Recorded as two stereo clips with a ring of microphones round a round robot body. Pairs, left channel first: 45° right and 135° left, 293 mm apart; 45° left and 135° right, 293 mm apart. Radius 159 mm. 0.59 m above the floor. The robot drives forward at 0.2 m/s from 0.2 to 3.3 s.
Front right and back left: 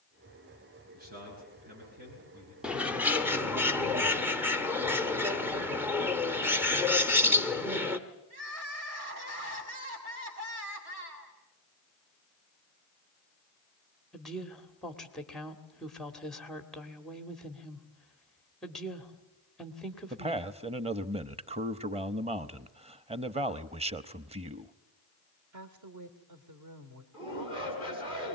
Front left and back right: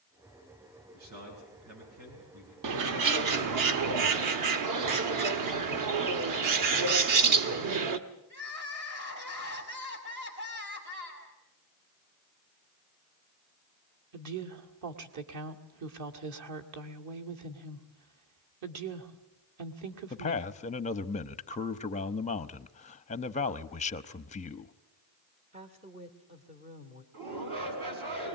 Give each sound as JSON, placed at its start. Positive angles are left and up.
{"t": 0.9, "sound": "a man speaking", "azimuth_deg": -165, "distance_m": 9.5}
{"t": 2.6, "sound": "a bird", "azimuth_deg": -140, "distance_m": 1.3}
{"t": 8.3, "sound": "crying", "azimuth_deg": 170, "distance_m": 4.5}
{"t": 14.1, "sound": "a woman speaking", "azimuth_deg": -135, "distance_m": 1.9}
{"t": 20.1, "sound": "a man speaking", "azimuth_deg": 85, "distance_m": 0.8}
{"t": 25.5, "sound": "a woman speaking", "azimuth_deg": 155, "distance_m": 2.0}
{"t": 27.1, "sound": "a shout", "azimuth_deg": -150, "distance_m": 6.0}